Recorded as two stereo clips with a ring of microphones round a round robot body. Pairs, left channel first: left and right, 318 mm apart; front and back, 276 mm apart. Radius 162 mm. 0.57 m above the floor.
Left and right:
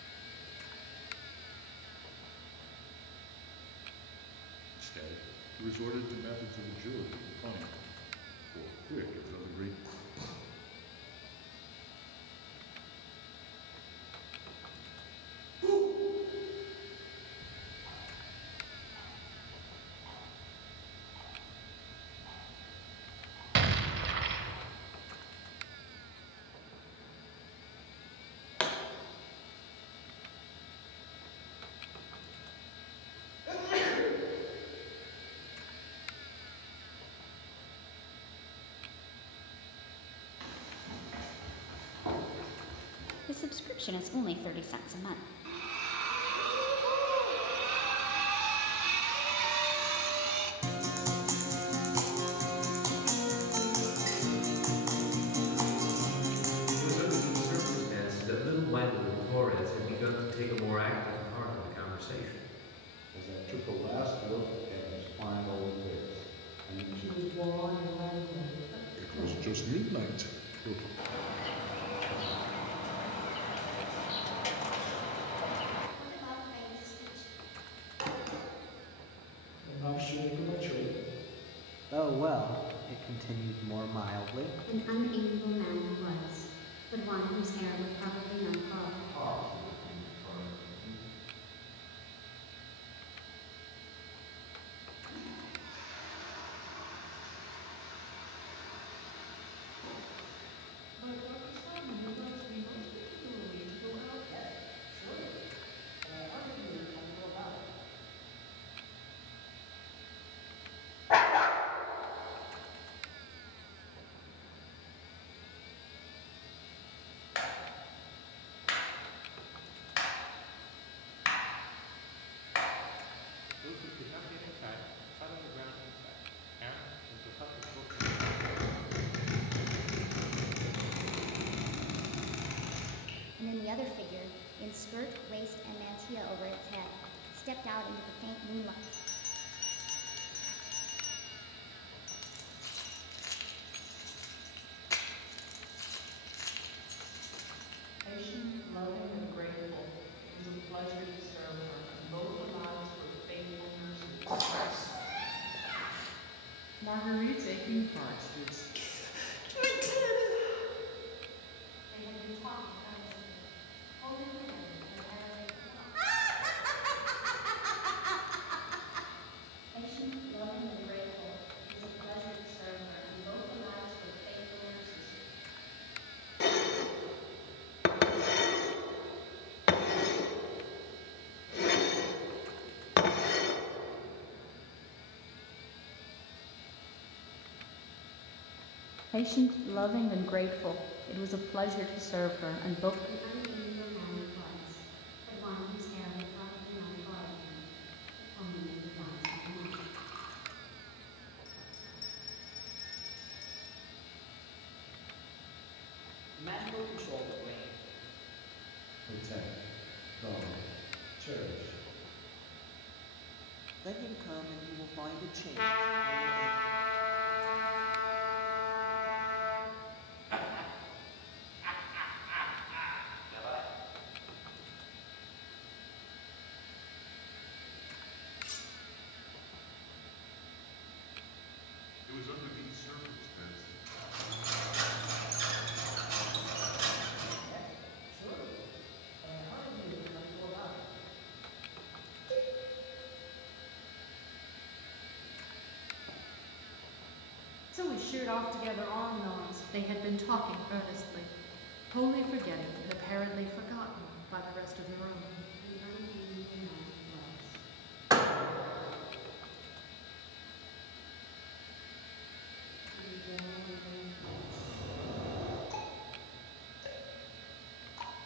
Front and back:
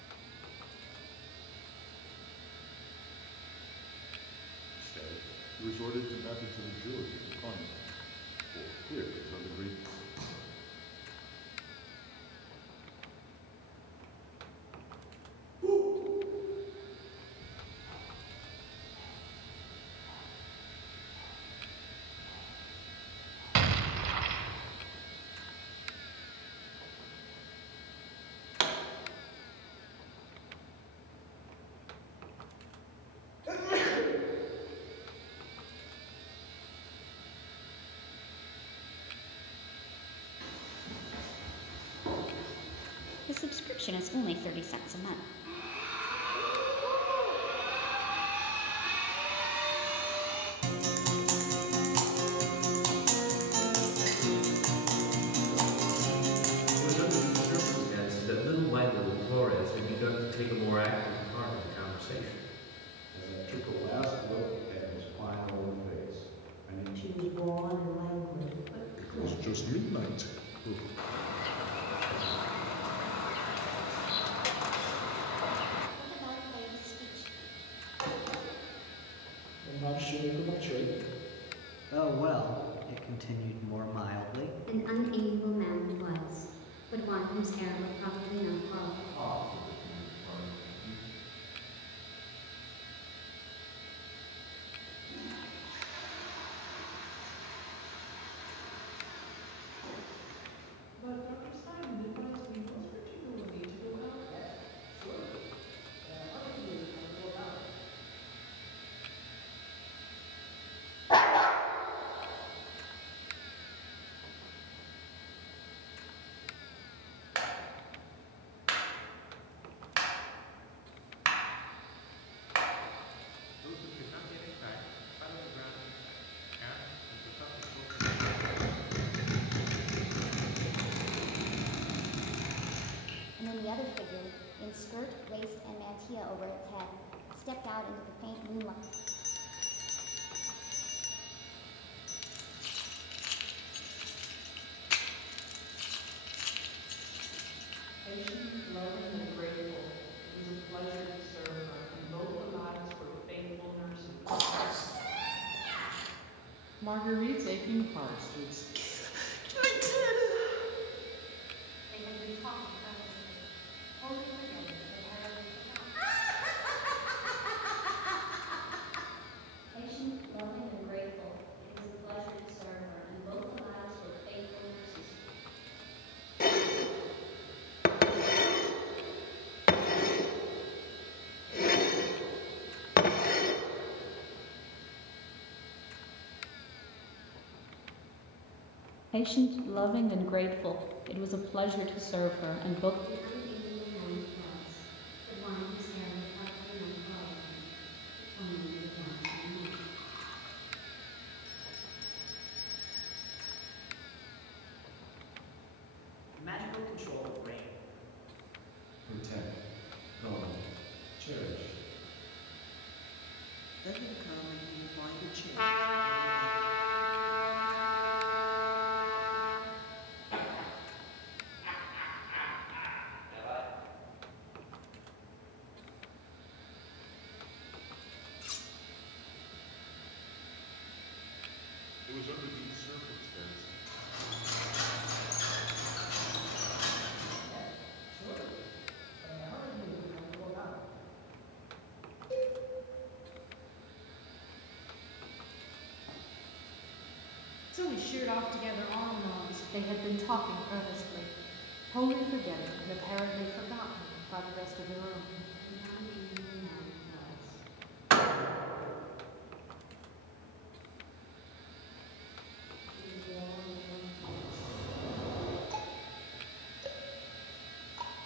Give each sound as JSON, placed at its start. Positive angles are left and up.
{"t": 4.8, "sound": "a man speaking", "azimuth_deg": -75, "distance_m": 0.8}
{"t": 9.8, "sound": "writing", "azimuth_deg": -165, "distance_m": 1.9}
{"t": 15.6, "sound": "a shout", "azimuth_deg": -105, "distance_m": 1.2}
{"t": 17.4, "sound": "ticking", "azimuth_deg": -65, "distance_m": 3.0}
{"t": 23.6, "sound": "an explosion", "azimuth_deg": -145, "distance_m": 0.5}
{"t": 28.6, "sound": "a pop", "azimuth_deg": 175, "distance_m": 1.1}
{"t": 33.5, "sound": "a sneeze", "azimuth_deg": 80, "distance_m": 2.5}
{"t": 40.4, "sound": "running footsteps", "azimuth_deg": -120, "distance_m": 3.0}
{"t": 43.3, "sound": "a woman speaking", "azimuth_deg": 35, "distance_m": 0.6}
{"t": 45.5, "sound": "a splash", "azimuth_deg": -95, "distance_m": 0.9}
{"t": 50.6, "sound": "a guitar", "azimuth_deg": -170, "distance_m": 1.1}
{"t": 56.8, "sound": "a man speaking", "azimuth_deg": 45, "distance_m": 2.5}
{"t": 63.1, "sound": "a man speaking", "azimuth_deg": -155, "distance_m": 1.7}
{"t": 67.0, "sound": "a woman speaking", "azimuth_deg": 5, "distance_m": 2.5}
{"t": 69.0, "sound": "a man speaking", "azimuth_deg": -35, "distance_m": 0.8}
{"t": 71.0, "sound": "a bird", "azimuth_deg": 20, "distance_m": 0.7}
{"t": 76.0, "sound": "a woman speaking", "azimuth_deg": 110, "distance_m": 1.9}
{"t": 78.0, "sound": "a crack", "azimuth_deg": -155, "distance_m": 1.7}
{"t": 79.6, "sound": "a man speaking", "azimuth_deg": 65, "distance_m": 2.0}
{"t": 81.9, "sound": "a man speaking", "azimuth_deg": -10, "distance_m": 0.8}
{"t": 84.7, "sound": "a woman speaking", "azimuth_deg": 45, "distance_m": 1.9}
{"t": 89.0, "sound": "a man speaking", "azimuth_deg": -120, "distance_m": 3.5}
{"t": 95.0, "sound": "a toilet flushing", "azimuth_deg": 170, "distance_m": 4.0}
{"t": 101.0, "sound": "a woman speaking", "azimuth_deg": -60, "distance_m": 2.0}
{"t": 104.3, "sound": "a man speaking", "azimuth_deg": -95, "distance_m": 3.0}
{"t": 111.1, "sound": "a dog barking", "azimuth_deg": 75, "distance_m": 1.3}
{"t": 117.3, "sound": "a clap", "azimuth_deg": 145, "distance_m": 1.7}
{"t": 123.6, "sound": "a man speaking", "azimuth_deg": -30, "distance_m": 1.0}
{"t": 127.6, "sound": "a zipper", "azimuth_deg": 40, "distance_m": 2.0}
{"t": 133.4, "sound": "a woman speaking", "azimuth_deg": -60, "distance_m": 0.6}
{"t": 138.8, "sound": "a bell", "azimuth_deg": 55, "distance_m": 0.6}
{"t": 142.2, "sound": "keys jangling", "azimuth_deg": 10, "distance_m": 0.6}
{"t": 148.1, "sound": "a woman speaking", "azimuth_deg": -90, "distance_m": 3.0}
{"t": 154.3, "sound": "a squeak", "azimuth_deg": -170, "distance_m": 1.1}
{"t": 156.8, "sound": "a woman speaking", "azimuth_deg": 125, "distance_m": 0.9}
{"t": 158.8, "sound": "a sneeze", "azimuth_deg": 150, "distance_m": 1.2}
{"t": 161.9, "sound": "a woman speaking", "azimuth_deg": 95, "distance_m": 4.0}
{"t": 165.9, "sound": "laughter", "azimuth_deg": -85, "distance_m": 1.5}
{"t": 169.7, "sound": "a woman speaking", "azimuth_deg": -105, "distance_m": 3.0}
{"t": 176.4, "sound": "dishes clattering", "azimuth_deg": 45, "distance_m": 0.6}
{"t": 189.1, "sound": "a woman speaking", "azimuth_deg": 30, "distance_m": 0.6}
{"t": 193.0, "sound": "a woman speaking", "azimuth_deg": -120, "distance_m": 3.0}
{"t": 199.2, "sound": "a clink", "azimuth_deg": -50, "distance_m": 0.9}
{"t": 201.4, "sound": "a bell", "azimuth_deg": 40, "distance_m": 1.7}
{"t": 206.4, "sound": "a man speaking", "azimuth_deg": -20, "distance_m": 1.7}
{"t": 209.1, "sound": "a man speaking", "azimuth_deg": -170, "distance_m": 3.0}
{"t": 213.8, "sound": "a woman speaking", "azimuth_deg": -15, "distance_m": 0.9}
{"t": 215.6, "sound": "a trumpet", "azimuth_deg": 30, "distance_m": 1.0}
{"t": 220.3, "sound": "laughter", "azimuth_deg": -70, "distance_m": 1.8}
{"t": 223.3, "sound": "a man speaking", "azimuth_deg": -120, "distance_m": 1.2}
{"t": 228.4, "sound": "cutlery clinking", "azimuth_deg": 25, "distance_m": 0.8}
{"t": 232.1, "sound": "a man speaking", "azimuth_deg": 120, "distance_m": 1.5}
{"t": 233.9, "sound": "cutlery clinking", "azimuth_deg": -50, "distance_m": 1.4}
{"t": 237.5, "sound": "a man speaking", "azimuth_deg": -100, "distance_m": 2.5}
{"t": 242.3, "sound": "a cowbell", "azimuth_deg": -75, "distance_m": 3.0}
{"t": 246.1, "sound": "running footsteps", "azimuth_deg": -40, "distance_m": 2.0}
{"t": 247.7, "sound": "a woman speaking", "azimuth_deg": 15, "distance_m": 1.1}
{"t": 249.7, "sound": "a woman speaking", "azimuth_deg": -110, "distance_m": 1.0}
{"t": 255.6, "sound": "a woman speaking", "azimuth_deg": -150, "distance_m": 4.0}
{"t": 258.1, "sound": "a door slam", "azimuth_deg": -170, "distance_m": 1.4}
{"t": 262.9, "sound": "a woman speaking", "azimuth_deg": 165, "distance_m": 3.5}
{"t": 264.2, "sound": "a sliding door", "azimuth_deg": -35, "distance_m": 3.0}
{"t": 265.7, "sound": "ticking", "azimuth_deg": 110, "distance_m": 1.7}